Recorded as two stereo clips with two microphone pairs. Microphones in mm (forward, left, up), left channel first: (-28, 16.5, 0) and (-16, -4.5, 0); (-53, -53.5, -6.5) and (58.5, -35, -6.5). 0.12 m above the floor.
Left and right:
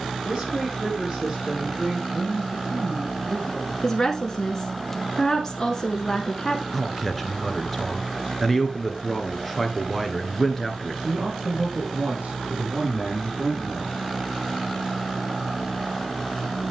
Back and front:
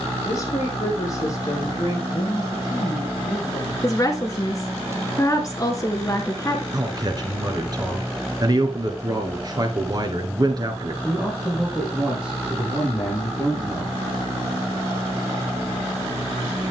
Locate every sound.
0.2 s a woman speaking: 115° right, 5 m
2.1 s a woman speaking: 120° right, 5 m
3.8 s a woman speaking: 175° left, 1.4 m
6.7 s a man speaking: 35° left, 1.7 m
11.0 s a man speaking: 75° right, 5 m